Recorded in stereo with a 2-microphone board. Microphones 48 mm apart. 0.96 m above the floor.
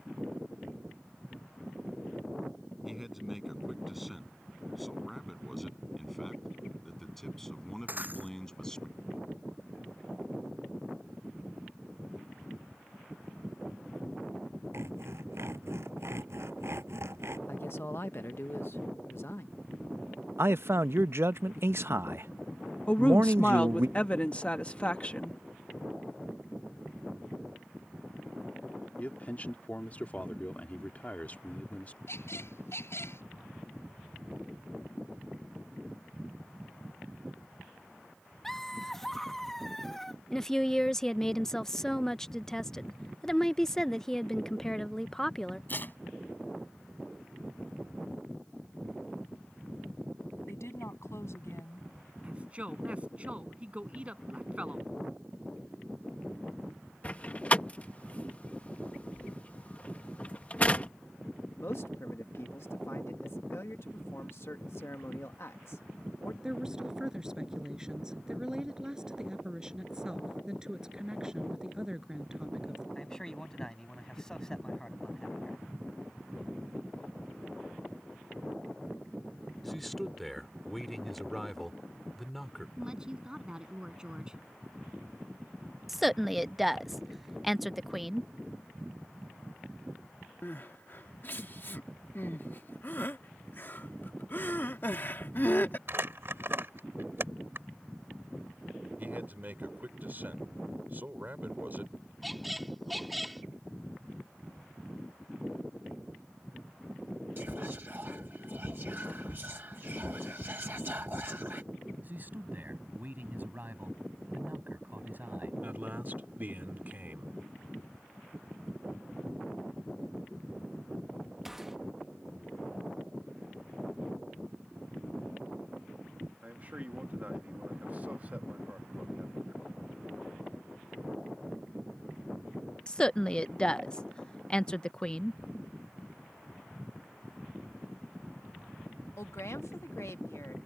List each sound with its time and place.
2.9 s a man speaking: 5° right (ahead or behind); by 8.9 s 15° left (ahead or behind)
7.9 s breaking glass: 40° right (ahead or behind)
14.7 s sawing: 65° right (ahead or behind)
17.5 s a woman speaking: 55° left (ahead or behind)
20.4 s a man speaking: 60° right (ahead or behind)
22.9 s a woman speaking: 25° left (ahead or behind)
29.0 s a man speaking: 35° left (ahead or behind)
32.1 s a squeak: 60° left (ahead or behind)
38.4 s laughter: 10° left (ahead or behind)
40.3 s a woman speaking: 10° left (ahead or behind)
45.7 s tape being pulled: 45° left (ahead or behind)
50.5 s a woman speaking: 70° left (ahead or behind)
52.2 s a man speaking: 25° right (ahead or behind)
57.0 s a door slam: 30° left (ahead or behind)
61.6 s a man speaking: 65° left (ahead or behind)
66.4 s a woman speaking: 15° right (ahead or behind)
73.0 s a man speaking: 15° left (ahead or behind)
79.6 s a man speaking: centre (ahead or behind)
82.8 s a woman speaking: 15° right (ahead or behind)
85.9 s a woman speaking: 5° right (ahead or behind)
90.4 s crying: 45° left (ahead or behind)
95.9 s crumpling: 55° right (ahead or behind)
99.0 s a man speaking: 40° right (ahead or behind)
102.2 s a squeak: centre (ahead or behind)
107.4 s whispering: 50° right (ahead or behind)
112.0 s a man speaking: 40° right (ahead or behind)
115.6 s a man speaking: 40° right (ahead or behind)
121.5 s a gunshot: 10° right (ahead or behind)
126.4 s a man speaking: 35° right (ahead or behind)
132.9 s a woman speaking: 20° left (ahead or behind)
139.2 s a woman speaking: 75° left (ahead or behind)